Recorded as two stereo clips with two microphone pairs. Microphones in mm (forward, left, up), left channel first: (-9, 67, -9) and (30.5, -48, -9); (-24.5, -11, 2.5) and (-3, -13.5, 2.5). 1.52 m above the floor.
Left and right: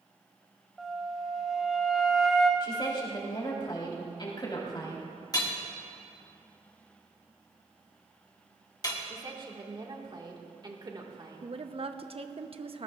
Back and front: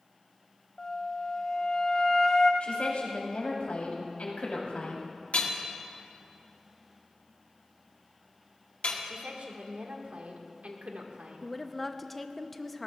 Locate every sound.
0.8 s a flute: 160° right, 1.5 m
2.6 s a woman speaking: 160° left, 4 m
5.3 s hammering: 165° left, 1.8 m
9.0 s a woman speaking: 15° right, 1.9 m
11.4 s a woman speaking: 105° right, 0.8 m